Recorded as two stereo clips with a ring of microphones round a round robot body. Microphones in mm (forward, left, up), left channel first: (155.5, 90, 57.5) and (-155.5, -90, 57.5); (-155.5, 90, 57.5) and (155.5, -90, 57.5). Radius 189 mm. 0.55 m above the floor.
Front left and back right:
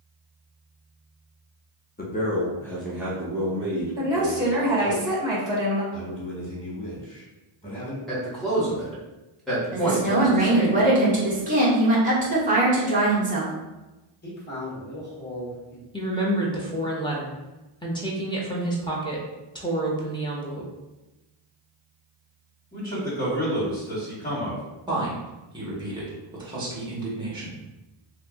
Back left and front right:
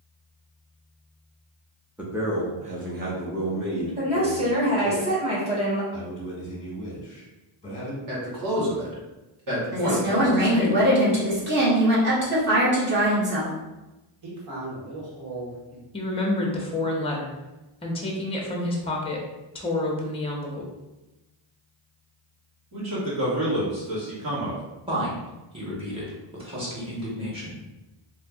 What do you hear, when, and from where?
2.0 s a man speaking: 55° left, 0.7 m; by 5.0 s 90° right, 1.6 m
4.0 s a woman speaking: 85° right, 1.3 m
5.9 s a man speaking: 105° left, 1.3 m
8.1 s a man speaking: 60° right, 1.9 m
9.7 s a woman speaking: 85° right, 1.3 m
14.2 s a man speaking: 30° right, 1.5 m
15.9 s a woman speaking: 95° left, 0.6 m
22.7 s a man speaking: 25° right, 1.7 m
24.9 s a woman speaking: 85° right, 1.1 m